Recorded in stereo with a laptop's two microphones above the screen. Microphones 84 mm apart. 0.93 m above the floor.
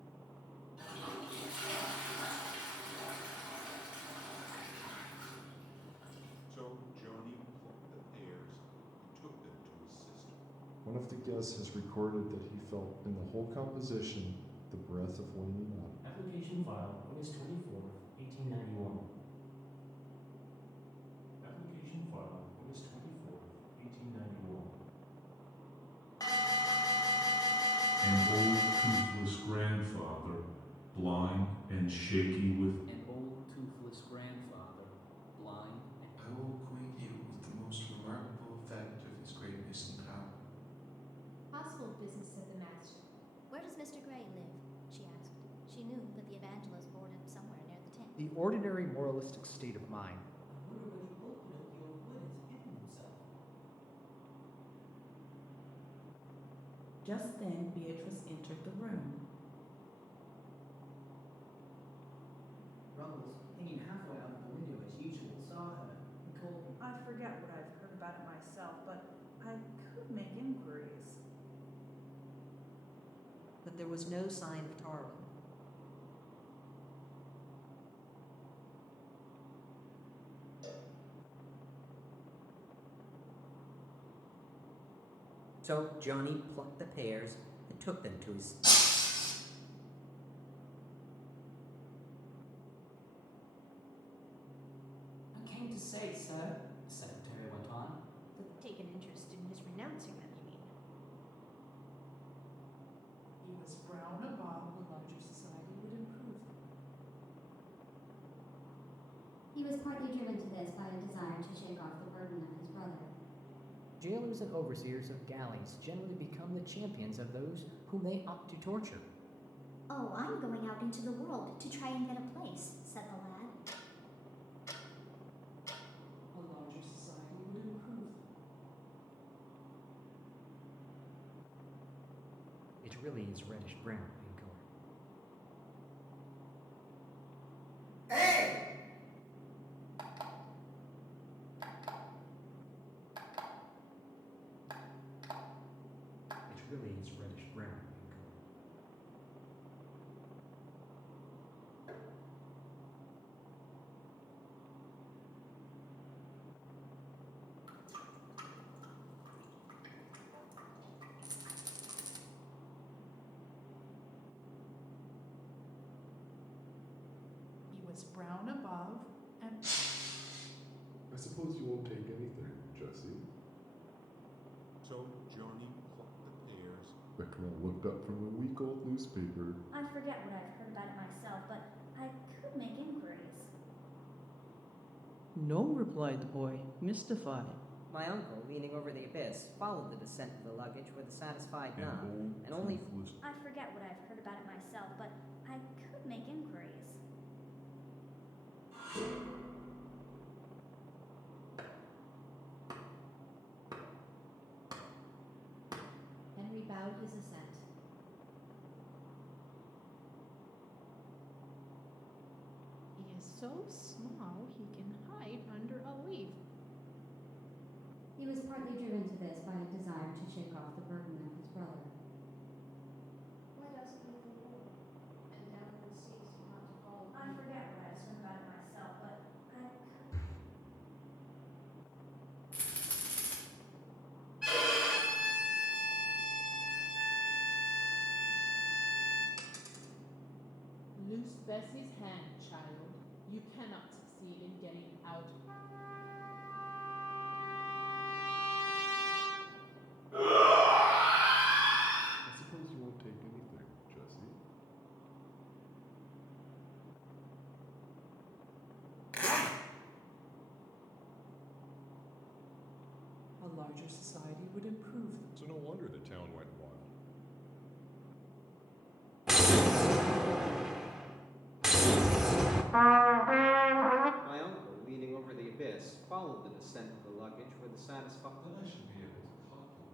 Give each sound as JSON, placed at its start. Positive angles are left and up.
{"t": 0.8, "sound": "a toilet flushing", "side_deg": -15, "distance_m": 2.0}
{"t": 6.5, "sound": "a man speaking", "side_deg": 10, "distance_m": 1.3}
{"t": 10.8, "sound": "a man speaking", "side_deg": -40, "distance_m": 0.7}
{"t": 16.0, "sound": "a man speaking", "side_deg": -45, "distance_m": 3.5}
{"t": 21.4, "sound": "a man speaking", "side_deg": -55, "distance_m": 4.0}
{"t": 26.2, "sound": "an alarm", "side_deg": 50, "distance_m": 1.1}
{"t": 28.0, "sound": "a man speaking", "side_deg": -20, "distance_m": 4.0}
{"t": 32.9, "sound": "a man speaking", "side_deg": 70, "distance_m": 1.3}
{"t": 36.2, "sound": "a man speaking", "side_deg": -30, "distance_m": 3.0}
{"t": 41.5, "sound": "a woman speaking", "side_deg": -60, "distance_m": 0.9}
{"t": 43.5, "sound": "a woman speaking", "side_deg": 0, "distance_m": 0.7}
{"t": 48.2, "sound": "a man speaking", "side_deg": 15, "distance_m": 0.7}
{"t": 50.5, "sound": "a man speaking", "side_deg": -20, "distance_m": 4.5}
{"t": 57.0, "sound": "a woman speaking", "side_deg": 15, "distance_m": 0.9}
{"t": 62.9, "sound": "a man speaking", "side_deg": -40, "distance_m": 4.0}
{"t": 66.8, "sound": "a woman speaking", "side_deg": -35, "distance_m": 1.4}
{"t": 73.7, "sound": "a woman speaking", "side_deg": 10, "distance_m": 0.8}
{"t": 80.6, "sound": "a cowbell", "side_deg": -60, "distance_m": 1.0}
{"t": 85.6, "sound": "a man speaking", "side_deg": -30, "distance_m": 0.7}
{"t": 88.6, "sound": "breaking glass", "side_deg": 70, "distance_m": 1.8}
{"t": 95.3, "sound": "a man speaking", "side_deg": 65, "distance_m": 1.9}
{"t": 98.6, "sound": "a woman speaking", "side_deg": -10, "distance_m": 0.8}
{"t": 103.4, "sound": "a woman speaking", "side_deg": -40, "distance_m": 2.5}
{"t": 104.7, "sound": "a woman speaking", "side_deg": -35, "distance_m": 1.0}
{"t": 109.5, "sound": "a woman speaking", "side_deg": 65, "distance_m": 1.9}
{"t": 114.0, "sound": "a man speaking", "side_deg": -45, "distance_m": 0.8}
{"t": 119.9, "sound": "a woman speaking", "side_deg": 30, "distance_m": 1.0}
{"t": 123.7, "sound": "ticking", "side_deg": 40, "distance_m": 1.0}
{"t": 126.3, "sound": "a woman speaking", "side_deg": -65, "distance_m": 1.4}
{"t": 132.8, "sound": "a man speaking", "side_deg": -15, "distance_m": 0.7}
{"t": 138.1, "sound": "a shout", "side_deg": -30, "distance_m": 4.0}
{"t": 140.0, "sound": "an alarm clock", "side_deg": -70, "distance_m": 0.9}
{"t": 146.5, "sound": "a man speaking", "side_deg": 10, "distance_m": 1.6}
{"t": 151.9, "sound": "tapping", "side_deg": -65, "distance_m": 2.0}
{"t": 157.7, "sound": "a running tap", "side_deg": -75, "distance_m": 1.2}
{"t": 161.2, "sound": "a rattle", "side_deg": -55, "distance_m": 0.8}
{"t": 167.7, "sound": "a woman speaking", "side_deg": -5, "distance_m": 1.2}
{"t": 169.6, "sound": "breaking glass", "side_deg": -35, "distance_m": 3.5}
{"t": 171.1, "sound": "a man speaking", "side_deg": -35, "distance_m": 1.7}
{"t": 174.8, "sound": "a man speaking", "side_deg": -70, "distance_m": 0.7}
{"t": 177.2, "sound": "a man speaking", "side_deg": -55, "distance_m": 0.6}
{"t": 179.7, "sound": "a woman speaking", "side_deg": -60, "distance_m": 1.2}
{"t": 185.3, "sound": "a woman speaking", "side_deg": -15, "distance_m": 0.6}
{"t": 187.9, "sound": "a man speaking", "side_deg": -30, "distance_m": 0.6}
{"t": 191.8, "sound": "a man speaking", "side_deg": -25, "distance_m": 0.7}
{"t": 193.2, "sound": "a woman speaking", "side_deg": 5, "distance_m": 0.7}
{"t": 198.7, "sound": "dishes clattering", "side_deg": -30, "distance_m": 4.0}
{"t": 201.6, "sound": "chopping", "side_deg": -55, "distance_m": 1.3}
{"t": 206.4, "sound": "a woman speaking", "side_deg": -60, "distance_m": 0.7}
{"t": 213.0, "sound": "a woman speaking", "side_deg": -10, "distance_m": 0.5}
{"t": 218.2, "sound": "a woman speaking", "side_deg": -35, "distance_m": 0.8}
{"t": 223.6, "sound": "a woman speaking", "side_deg": 15, "distance_m": 1.5}
{"t": 227.1, "sound": "a woman speaking", "side_deg": -35, "distance_m": 3.5}
{"t": 230.1, "sound": "breathing", "side_deg": 40, "distance_m": 0.6}
{"t": 232.5, "sound": "a rattle", "side_deg": 20, "distance_m": 1.4}
{"t": 234.4, "sound": "a violin", "side_deg": -10, "distance_m": 2.5}
{"t": 239.4, "sound": "a dropped coin", "side_deg": -45, "distance_m": 1.5}
{"t": 241.0, "sound": "a woman speaking", "side_deg": 40, "distance_m": 0.6}
{"t": 245.5, "sound": "a trumpet", "side_deg": -30, "distance_m": 3.0}
{"t": 250.1, "sound": "a shout", "side_deg": -20, "distance_m": 2.0}
{"t": 252.3, "sound": "a man speaking", "side_deg": 20, "distance_m": 0.8}
{"t": 259.1, "sound": "a zipper", "side_deg": 15, "distance_m": 1.2}
{"t": 263.4, "sound": "a woman speaking", "side_deg": -35, "distance_m": 1.1}
{"t": 265.4, "sound": "a man speaking", "side_deg": 0, "distance_m": 0.7}
{"t": 269.3, "sound": "an explosion", "side_deg": -5, "distance_m": 0.6}
{"t": 272.7, "sound": "a trumpet", "side_deg": -5, "distance_m": 0.7}
{"t": 274.2, "sound": "a man speaking", "side_deg": -10, "distance_m": 1.9}
{"t": 278.4, "sound": "a man speaking", "side_deg": -50, "distance_m": 3.5}